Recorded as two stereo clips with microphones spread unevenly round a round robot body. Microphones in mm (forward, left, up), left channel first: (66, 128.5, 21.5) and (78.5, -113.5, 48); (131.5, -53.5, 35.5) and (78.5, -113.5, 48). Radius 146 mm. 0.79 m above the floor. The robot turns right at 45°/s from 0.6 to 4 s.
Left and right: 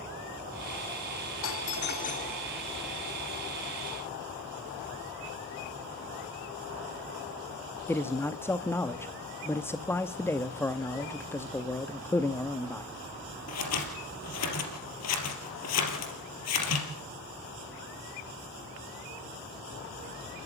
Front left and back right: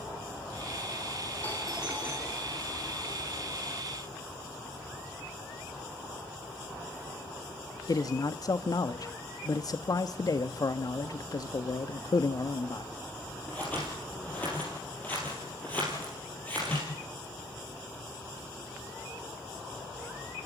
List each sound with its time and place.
1.4 s a doorbell: 120° left, 2.5 m; by 2.5 s 170° left, 2.5 m
7.9 s a man speaking: 15° left, 0.9 m
13.5 s scissors: 135° left, 3 m